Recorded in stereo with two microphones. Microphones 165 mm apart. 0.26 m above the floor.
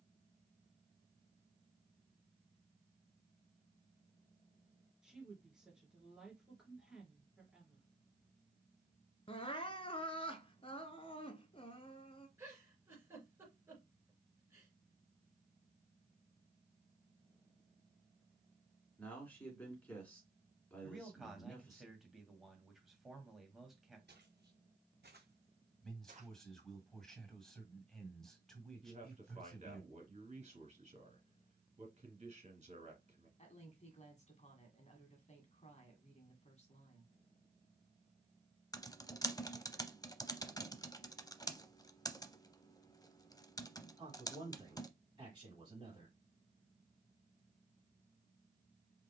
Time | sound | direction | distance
5.0 | a woman speaking | 5° right (ahead or behind) | 3 m
9.3 | crying | 35° left (ahead or behind) | 0.7 m
12.4 | a giggle | 15° right (ahead or behind) | 3 m
19.0 | a man speaking | 10° left (ahead or behind) | 3 m
20.8 | a man speaking | centre (ahead or behind) | 1.7 m
24.1 | footsteps | 80° right | 1.8 m
25.8 | a man speaking | centre (ahead or behind) | 2 m
28.8 | a man speaking | 45° right (ahead or behind) | 2.5 m
33.4 | a woman speaking | 45° left (ahead or behind) | 1.7 m
38.7 | typing on a keyboard | 20° left (ahead or behind) | 0.5 m
44.0 | a man speaking | 30° right (ahead or behind) | 3 m